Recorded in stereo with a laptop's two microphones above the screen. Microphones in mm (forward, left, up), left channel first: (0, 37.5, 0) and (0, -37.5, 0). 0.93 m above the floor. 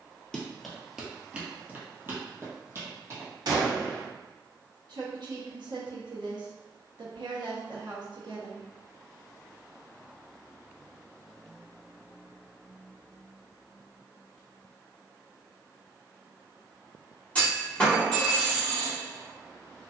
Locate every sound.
0.3 s running footsteps: 10° left (ahead or behind), 0.9 m; by 3.3 s 40° right (ahead or behind), 1.7 m
3.5 s a gunshot: 55° right (ahead or behind), 0.7 m
4.9 s a woman speaking: 70° right (ahead or behind), 0.9 m
17.4 s a clunk: 15° left (ahead or behind), 1.1 m